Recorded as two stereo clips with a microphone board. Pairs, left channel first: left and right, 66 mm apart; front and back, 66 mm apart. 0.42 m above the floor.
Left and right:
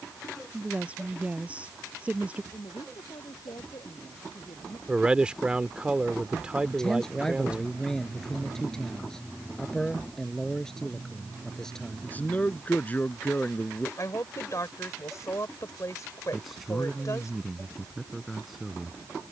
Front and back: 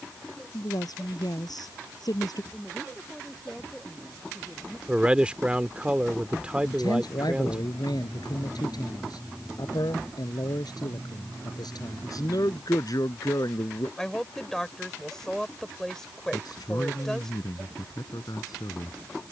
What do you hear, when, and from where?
0.5 s a woman speaking: 20° right
2.5 s a woman speaking: 80° left
4.9 s a man speaking: 140° right
6.6 s a man speaking: 10° left
12.0 s a man speaking: 25° left
14.0 s a woman speaking: 80° left
16.3 s a man speaking: straight ahead